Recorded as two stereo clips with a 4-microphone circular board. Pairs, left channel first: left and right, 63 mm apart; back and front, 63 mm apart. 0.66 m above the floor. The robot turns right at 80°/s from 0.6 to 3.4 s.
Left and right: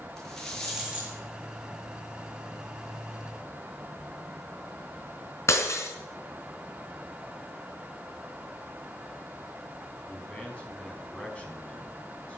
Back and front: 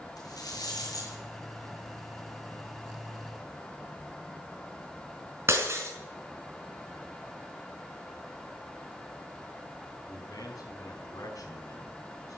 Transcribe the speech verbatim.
Advancing in a direction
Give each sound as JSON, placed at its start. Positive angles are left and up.
{"t": 0.2, "sound": "a rattle", "azimuth_deg": 175, "distance_m": 6.5}
{"t": 5.5, "sound": "breaking glass", "azimuth_deg": 50, "distance_m": 4.0}
{"t": 10.1, "sound": "a man speaking", "azimuth_deg": 160, "distance_m": 4.5}